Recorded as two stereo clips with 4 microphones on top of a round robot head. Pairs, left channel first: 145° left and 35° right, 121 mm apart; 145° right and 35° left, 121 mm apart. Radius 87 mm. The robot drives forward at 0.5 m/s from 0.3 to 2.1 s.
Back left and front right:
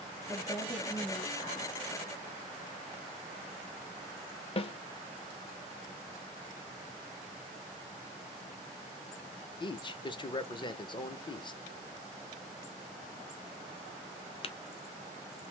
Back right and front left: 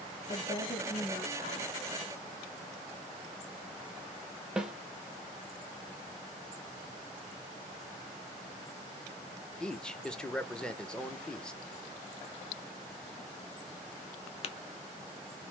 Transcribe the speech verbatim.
a better image. Each is to represent its own piece.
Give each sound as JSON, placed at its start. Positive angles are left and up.
{"t": 0.3, "sound": "a woman speaking", "azimuth_deg": -150, "distance_m": 0.9}
{"t": 4.6, "sound": "a snare drum", "azimuth_deg": 120, "distance_m": 0.6}
{"t": 9.6, "sound": "a man speaking", "azimuth_deg": 135, "distance_m": 0.5}
{"t": 14.4, "sound": "tapping", "azimuth_deg": -175, "distance_m": 0.5}